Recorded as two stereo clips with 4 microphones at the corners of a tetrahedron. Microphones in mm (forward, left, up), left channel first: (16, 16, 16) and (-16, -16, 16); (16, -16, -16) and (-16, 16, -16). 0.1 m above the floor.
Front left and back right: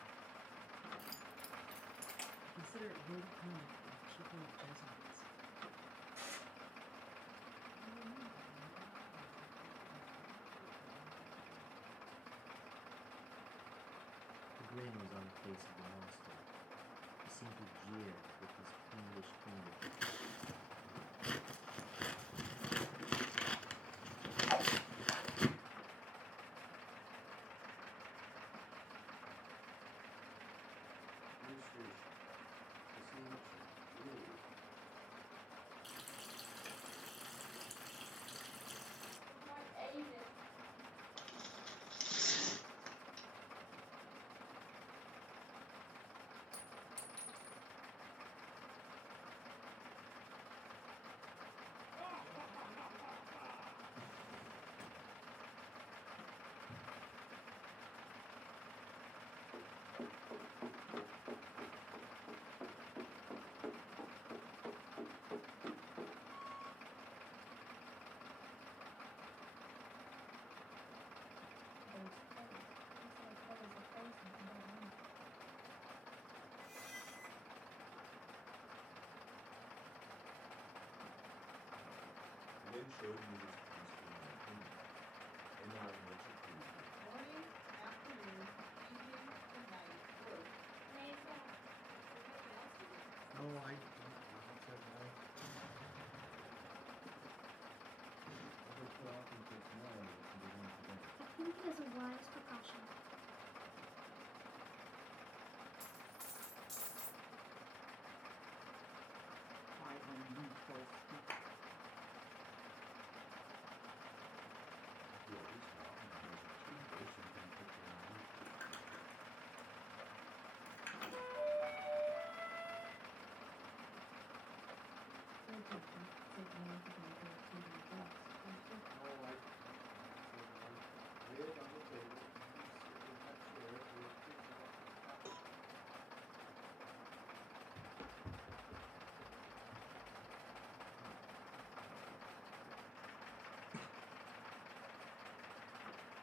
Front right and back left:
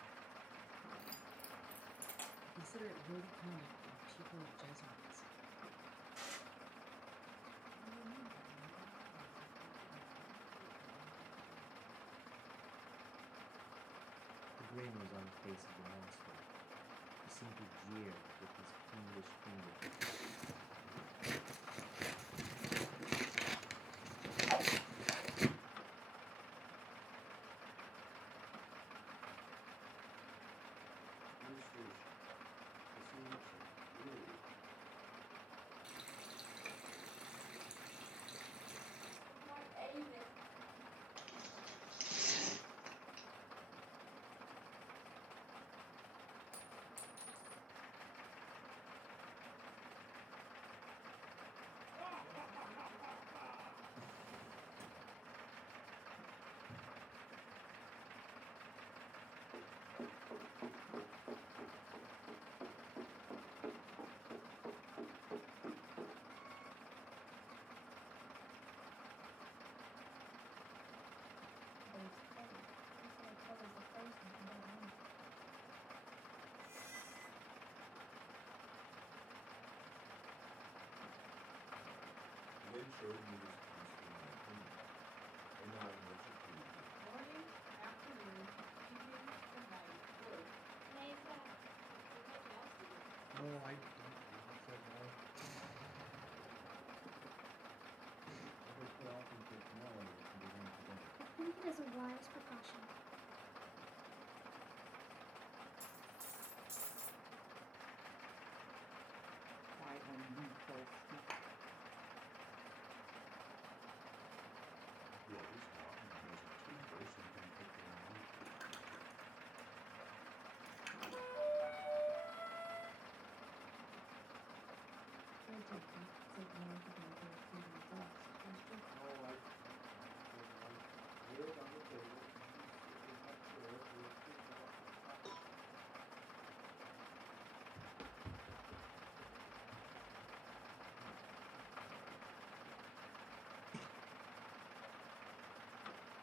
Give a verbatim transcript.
Consider it voted permanent with cheaper adjustments. The grin was on the face of the monster. He seemed to jeer with his fiendish fingers. Lynn showed me this piece in my opinion, and not much approved. Morning, afternoon, evening, and night, work. No, I don't. I said no. I will put off until tomorrow and be done today. I think it is a wise precaution. Why are you so stupid? Yeah, this mountain has a two person can put their own. Oh, I live on the table, sit in that chair, with pictures off the top.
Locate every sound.
1.0 s keys jangling: 40° right, 0.8 m; by 2.4 s 20° right, 1.5 m
2.5 s a woman speaking: 125° right, 1.1 m
6.2 s dishes clattering: 150° right, 3.5 m
7.7 s a woman speaking: 115° right, 4 m
14.6 s a man speaking: 70° left, 1.2 m
19.8 s scissors: 60° left, 0.7 m
24.5 s a whoosh: 175° right, 4.5 m
31.4 s a man speaking: 115° left, 2.5 m
35.8 s a running tap: 135° left, 0.7 m
39.3 s laughter: 155° left, 6 m
41.2 s tearing paper: 105° left, 1.5 m
46.5 s a clink: 115° left, 3.5 m
51.9 s laughter: 110° left, 3 m
54.0 s a drawer: 150° left, 5.5 m
56.7 s a cupboard door: 35° left, 0.5 m
59.5 s running footsteps: 160° right, 2 m; by 66.2 s 140° left, 4 m
66.3 s a squeak: 120° left, 0.6 m
71.8 s a woman speaking: 140° right, 5.5 m
76.6 s a squeak: 130° left, 1.7 m
82.6 s a man speaking: 155° left, 5.5 m
87.0 s a woman speaking: 150° left, 5 m
90.9 s a woman speaking: 175° right, 3 m
93.3 s a man speaking: 10° right, 1.2 m
95.3 s an explosion: 40° left, 1.0 m
98.6 s a man speaking: 70° left, 2 m
101.2 s a woman speaking: 145° right, 1.2 m
105.8 s a dropped coin: 130° left, 4 m
109.8 s a woman speaking: 95° left, 1.5 m
111.3 s a clap: 30° left, 1.6 m
115.1 s a man speaking: 155° right, 2 m
118.3 s crumpling: 60° left, 2 m
121.1 s a flute: 80° right, 1.1 m
125.5 s a woman speaking: 130° right, 4.5 m
128.9 s a man speaking: 140° left, 2.5 m
135.2 s a cowbell: 115° right, 0.7 m
137.8 s running footsteps: 165° right, 0.6 m; by 143.4 s 170° left, 5 m
143.7 s a splash: 135° right, 1.4 m